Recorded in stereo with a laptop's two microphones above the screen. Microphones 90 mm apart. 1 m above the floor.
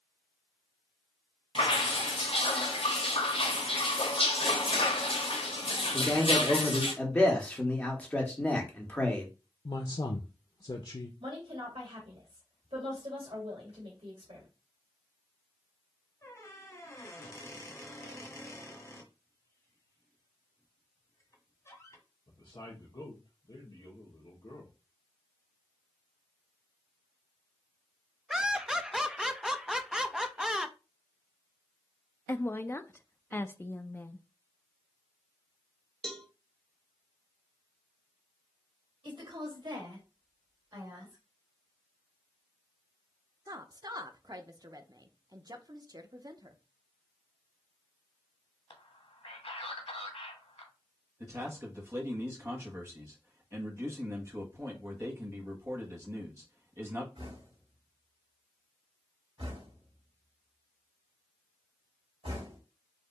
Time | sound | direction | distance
1.6 | dripping | 80° left | 1.3 m
5.9 | a man speaking | 15° left (ahead or behind) | 1.8 m
9.7 | a man speaking | 45° left (ahead or behind) | 0.5 m
11.2 | a woman speaking | 75° right (ahead or behind) | 1.9 m
16.2 | a squeak | 30° left (ahead or behind) | 1.2 m
22.3 | a man speaking | 45° left (ahead or behind) | 1.5 m
28.3 | laughter | 10° right (ahead or behind) | 0.7 m
32.3 | a woman speaking | 20° left (ahead or behind) | 0.5 m
36.0 | a cowbell | 5° left (ahead or behind) | 1.0 m
39.0 | a woman speaking | 50° right (ahead or behind) | 2.5 m
43.5 | a woman speaking | 45° right (ahead or behind) | 0.6 m
48.7 | a man speaking | 80° left | 1.2 m
51.2 | a man speaking | 30° right (ahead or behind) | 1.4 m
57.2 | knocking | 75° right (ahead or behind) | 1.9 m